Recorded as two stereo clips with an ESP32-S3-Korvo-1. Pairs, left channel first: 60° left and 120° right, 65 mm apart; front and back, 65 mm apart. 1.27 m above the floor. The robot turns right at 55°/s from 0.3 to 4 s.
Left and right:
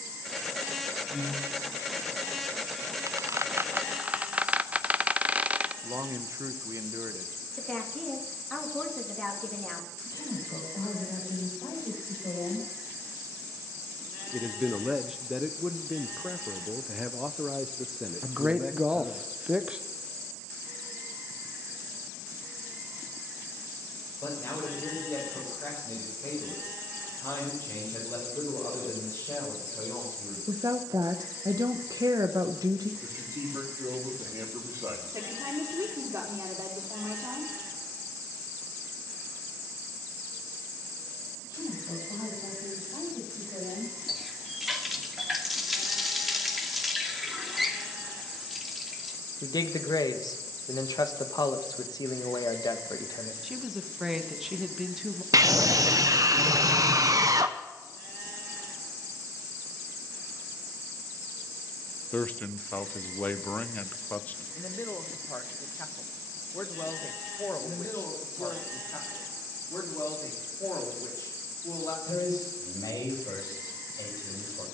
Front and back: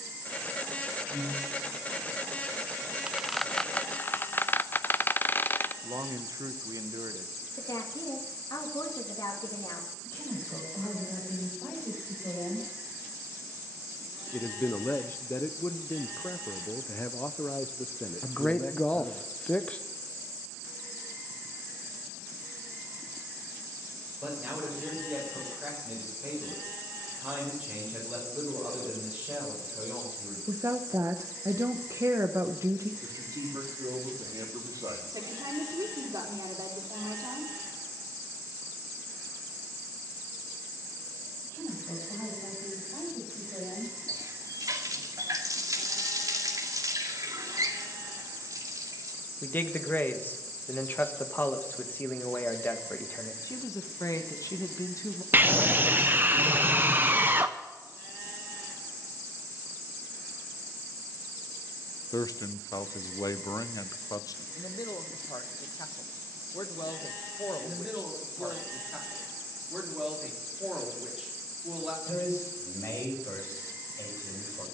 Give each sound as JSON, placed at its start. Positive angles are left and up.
{"t": 1.1, "sound": "a piano", "azimuth_deg": -75, "distance_m": 9.0}
{"t": 3.1, "sound": "a squeak", "azimuth_deg": -105, "distance_m": 0.5}
{"t": 5.8, "sound": "a man speaking", "azimuth_deg": -160, "distance_m": 1.0}
{"t": 7.6, "sound": "a woman speaking", "azimuth_deg": -15, "distance_m": 2.5}
{"t": 10.0, "sound": "a woman speaking", "azimuth_deg": 65, "distance_m": 7.5}
{"t": 14.3, "sound": "a man speaking", "azimuth_deg": -40, "distance_m": 0.6}
{"t": 18.2, "sound": "a man speaking", "azimuth_deg": -60, "distance_m": 0.6}
{"t": 24.2, "sound": "a man speaking", "azimuth_deg": 100, "distance_m": 5.5}
{"t": 30.5, "sound": "a woman speaking", "azimuth_deg": -140, "distance_m": 0.9}
{"t": 33.0, "sound": "a man speaking", "azimuth_deg": -160, "distance_m": 3.0}
{"t": 35.1, "sound": "a woman speaking", "azimuth_deg": -160, "distance_m": 4.5}
{"t": 41.4, "sound": "a woman speaking", "azimuth_deg": 55, "distance_m": 9.5}
{"t": 44.1, "sound": "a running tap", "azimuth_deg": 150, "distance_m": 2.0}
{"t": 49.4, "sound": "a man speaking", "azimuth_deg": 60, "distance_m": 1.4}
{"t": 53.4, "sound": "a woman speaking", "azimuth_deg": -35, "distance_m": 1.3}
{"t": 55.3, "sound": "a scream", "azimuth_deg": -125, "distance_m": 0.7}
{"t": 62.1, "sound": "a man speaking", "azimuth_deg": 0, "distance_m": 0.7}
{"t": 64.5, "sound": "a man speaking", "azimuth_deg": 10, "distance_m": 1.0}
{"t": 67.6, "sound": "a man speaking", "azimuth_deg": 95, "distance_m": 3.5}
{"t": 72.1, "sound": "a man speaking", "azimuth_deg": 45, "distance_m": 6.5}